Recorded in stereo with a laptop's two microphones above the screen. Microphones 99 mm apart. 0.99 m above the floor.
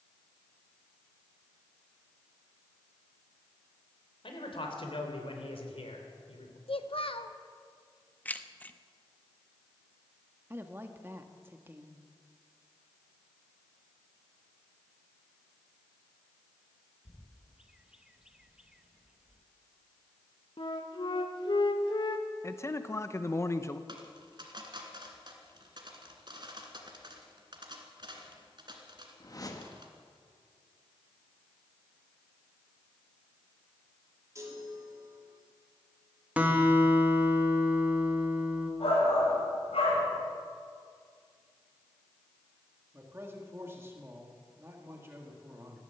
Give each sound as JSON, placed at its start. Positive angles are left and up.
{"t": 4.2, "sound": "a man speaking", "side_deg": 60, "distance_m": 3.5}
{"t": 6.7, "sound": "a child speaking", "side_deg": 65, "distance_m": 0.9}
{"t": 8.2, "sound": "keys jangling", "side_deg": 15, "distance_m": 0.7}
{"t": 10.5, "sound": "a woman speaking", "side_deg": -20, "distance_m": 1.5}
{"t": 17.1, "sound": "a bird", "side_deg": -10, "distance_m": 0.6}
{"t": 20.6, "sound": "a flute", "side_deg": 50, "distance_m": 1.0}
{"t": 22.4, "sound": "a man speaking", "side_deg": 30, "distance_m": 0.7}
{"t": 23.9, "sound": "a dropped coin", "side_deg": -50, "distance_m": 1.6}
{"t": 29.2, "sound": "a whoosh", "side_deg": 40, "distance_m": 1.5}
{"t": 34.4, "sound": "a chime", "side_deg": -30, "distance_m": 2.5}
{"t": 36.4, "sound": "a guitar", "side_deg": -15, "distance_m": 1.8}
{"t": 38.8, "sound": "a shout", "side_deg": 75, "distance_m": 6.5}
{"t": 42.9, "sound": "a man speaking", "side_deg": -25, "distance_m": 1.8}